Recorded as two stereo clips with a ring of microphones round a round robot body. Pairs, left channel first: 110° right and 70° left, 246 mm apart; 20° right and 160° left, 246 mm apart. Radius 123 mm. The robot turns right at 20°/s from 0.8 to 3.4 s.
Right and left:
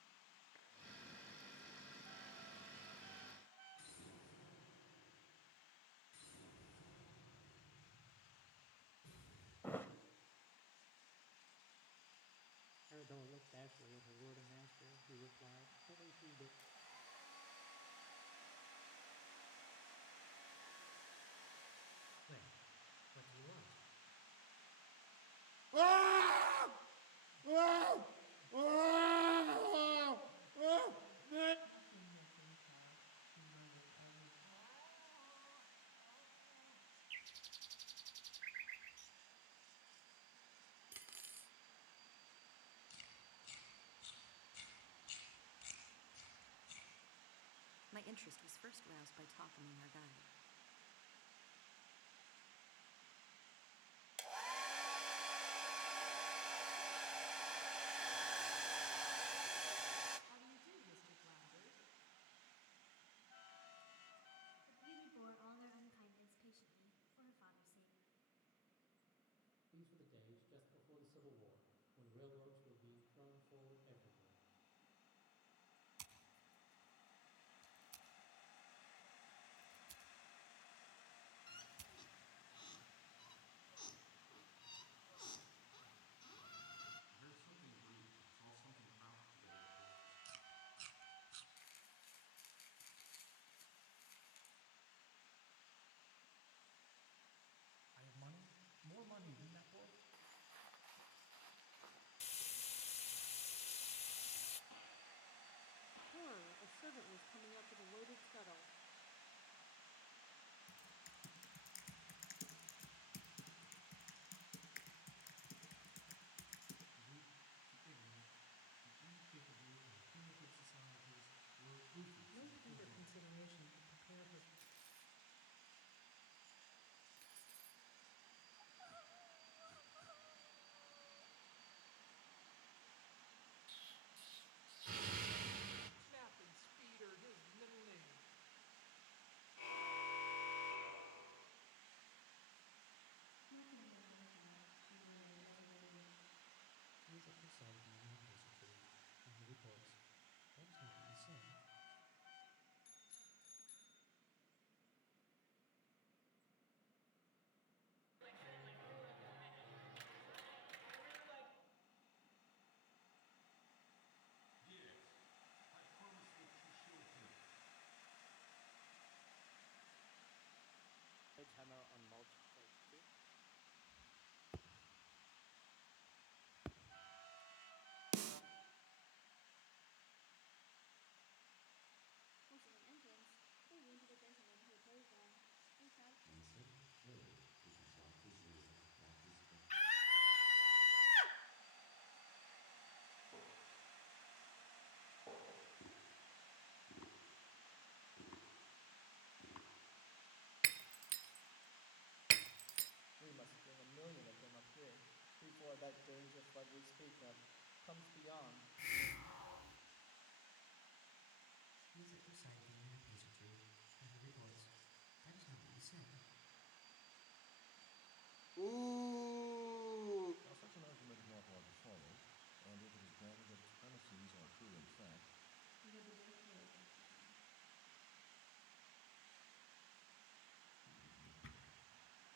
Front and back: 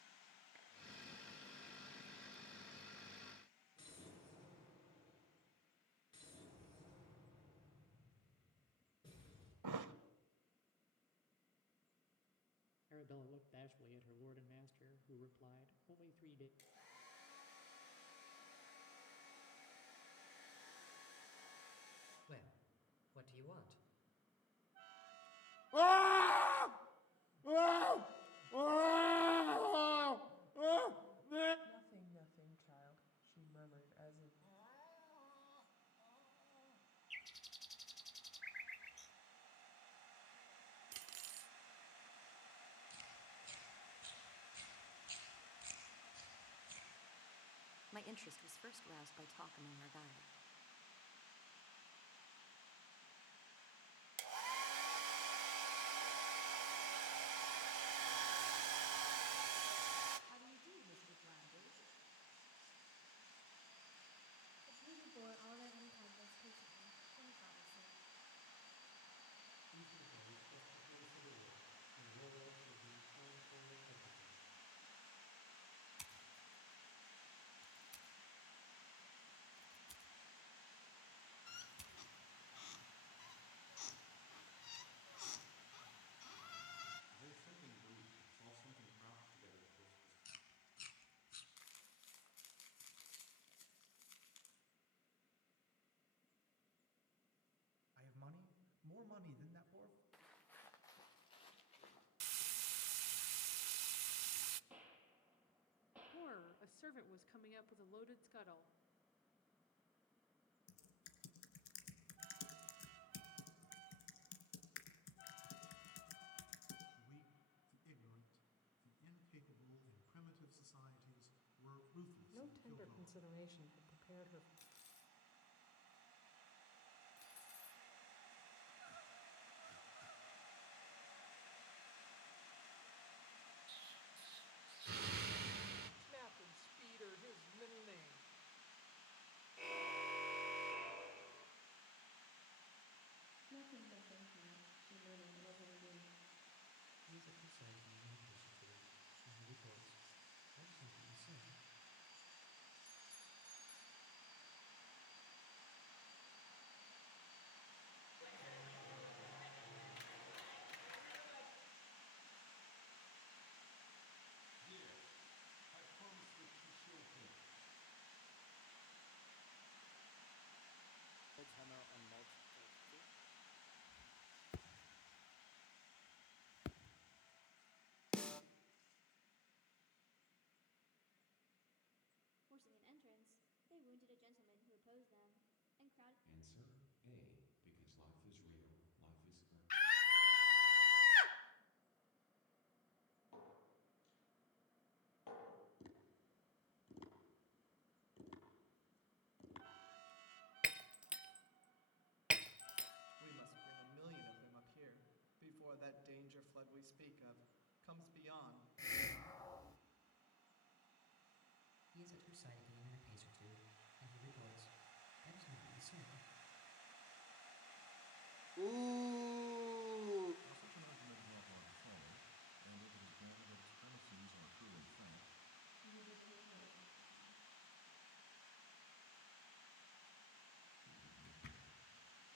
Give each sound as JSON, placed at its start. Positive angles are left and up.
{"t": 0.6, "sound": "a clap", "azimuth_deg": -145, "distance_m": 7.5}
{"t": 3.8, "sound": "an explosion", "azimuth_deg": -95, "distance_m": 8.0}
{"t": 9.6, "sound": "a thud", "azimuth_deg": 165, "distance_m": 1.0}
{"t": 12.9, "sound": "a man speaking", "azimuth_deg": -30, "distance_m": 1.3}
{"t": 16.6, "sound": "a hair dryer", "azimuth_deg": -70, "distance_m": 9.5}
{"t": 22.3, "sound": "a man speaking", "azimuth_deg": -75, "distance_m": 2.5}
{"t": 25.7, "sound": "a scream", "azimuth_deg": 55, "distance_m": 1.2}
{"t": 31.6, "sound": "a woman speaking", "azimuth_deg": -100, "distance_m": 2.0}
{"t": 34.4, "sound": "crying", "azimuth_deg": 50, "distance_m": 1.6}
{"t": 37.1, "sound": "a bird", "azimuth_deg": 70, "distance_m": 1.9}
{"t": 40.9, "sound": "cutlery clinking", "azimuth_deg": 150, "distance_m": 0.6}
{"t": 42.9, "sound": "chewing", "azimuth_deg": -120, "distance_m": 6.0}
{"t": 47.9, "sound": "a woman speaking", "azimuth_deg": 65, "distance_m": 0.9}
{"t": 54.2, "sound": "a hair dryer", "azimuth_deg": 155, "distance_m": 1.6}
{"t": 60.3, "sound": "a woman speaking", "azimuth_deg": 80, "distance_m": 5.0}
{"t": 64.7, "sound": "a woman speaking", "azimuth_deg": -125, "distance_m": 2.5}
{"t": 69.7, "sound": "a man speaking", "azimuth_deg": -5, "distance_m": 8.5}
{"t": 76.0, "sound": "scissors", "azimuth_deg": 70, "distance_m": 3.5}
{"t": 81.5, "sound": "a squeak", "azimuth_deg": -40, "distance_m": 1.3}
{"t": 87.1, "sound": "a man speaking", "azimuth_deg": -90, "distance_m": 8.0}
{"t": 90.2, "sound": "chewing", "azimuth_deg": 35, "distance_m": 2.0}
{"t": 91.6, "sound": "crumpling", "azimuth_deg": -60, "distance_m": 5.0}
{"t": 98.0, "sound": "a man speaking", "azimuth_deg": 110, "distance_m": 2.5}
{"t": 100.1, "sound": "footsteps", "azimuth_deg": 70, "distance_m": 2.5}
{"t": 102.2, "sound": "frying", "azimuth_deg": 180, "distance_m": 0.7}
{"t": 104.7, "sound": "a gunshot", "azimuth_deg": -120, "distance_m": 5.0}
{"t": 106.1, "sound": "a woman speaking", "azimuth_deg": -55, "distance_m": 1.0}
{"t": 110.7, "sound": "typing on a keyboard", "azimuth_deg": -60, "distance_m": 2.0}
{"t": 117.0, "sound": "a man speaking", "azimuth_deg": 10, "distance_m": 4.5}
{"t": 122.3, "sound": "a woman speaking", "azimuth_deg": -95, "distance_m": 2.0}
{"t": 124.6, "sound": "cutlery clinking", "azimuth_deg": 15, "distance_m": 5.0}
{"t": 128.6, "sound": "crying", "azimuth_deg": 145, "distance_m": 1.1}
{"t": 133.7, "sound": "an explosion", "azimuth_deg": 115, "distance_m": 1.7}
{"t": 136.0, "sound": "a woman speaking", "azimuth_deg": 70, "distance_m": 1.8}
{"t": 139.6, "sound": "a car horn", "azimuth_deg": -115, "distance_m": 4.0}
{"t": 143.5, "sound": "a woman speaking", "azimuth_deg": -110, "distance_m": 7.5}
{"t": 147.1, "sound": "a man speaking", "azimuth_deg": 120, "distance_m": 2.5}
{"t": 152.8, "sound": "a bicycle bell", "azimuth_deg": -120, "distance_m": 6.5}
{"t": 158.2, "sound": "a clap", "azimuth_deg": 25, "distance_m": 7.5}
{"t": 164.6, "sound": "a man speaking", "azimuth_deg": -90, "distance_m": 4.5}
{"t": 171.4, "sound": "hammering", "azimuth_deg": -20, "distance_m": 0.5}
{"t": 178.1, "sound": "a snare drum", "azimuth_deg": 65, "distance_m": 0.7}
{"t": 182.5, "sound": "a woman speaking", "azimuth_deg": -155, "distance_m": 1.5}
{"t": 186.2, "sound": "a man speaking", "azimuth_deg": -35, "distance_m": 10.0}
{"t": 189.7, "sound": "a scream", "azimuth_deg": -60, "distance_m": 0.9}
{"t": 193.3, "sound": "a clink", "azimuth_deg": -20, "distance_m": 9.5}
{"t": 195.8, "sound": "tapping", "azimuth_deg": -90, "distance_m": 3.5}
{"t": 200.6, "sound": "breaking glass", "azimuth_deg": 75, "distance_m": 0.6}
{"t": 203.2, "sound": "a woman speaking", "azimuth_deg": 175, "distance_m": 2.5}
{"t": 208.8, "sound": "a hiss", "azimuth_deg": -100, "distance_m": 1.0}
{"t": 211.9, "sound": "a man speaking", "azimuth_deg": -150, "distance_m": 3.0}
{"t": 218.6, "sound": "a shout", "azimuth_deg": -160, "distance_m": 0.7}
{"t": 220.4, "sound": "a man speaking", "azimuth_deg": 175, "distance_m": 2.0}
{"t": 225.8, "sound": "a woman speaking", "azimuth_deg": -15, "distance_m": 6.0}
{"t": 230.9, "sound": "a drawer", "azimuth_deg": -70, "distance_m": 3.0}